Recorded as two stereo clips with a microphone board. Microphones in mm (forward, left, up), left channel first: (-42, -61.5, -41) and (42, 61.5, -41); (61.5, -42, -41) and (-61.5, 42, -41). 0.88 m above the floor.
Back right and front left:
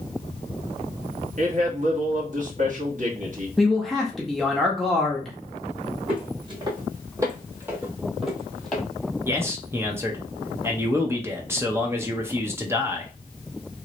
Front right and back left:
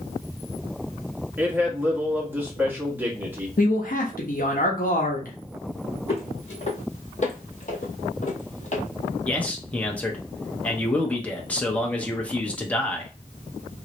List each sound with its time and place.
1.4 s a man speaking: 70° left, 1.4 m
3.6 s a man speaking: 35° right, 0.8 m
6.1 s footsteps: 5° left, 2.0 m; by 8.9 s 45° right, 1.3 m
9.3 s a man speaking: 25° left, 0.7 m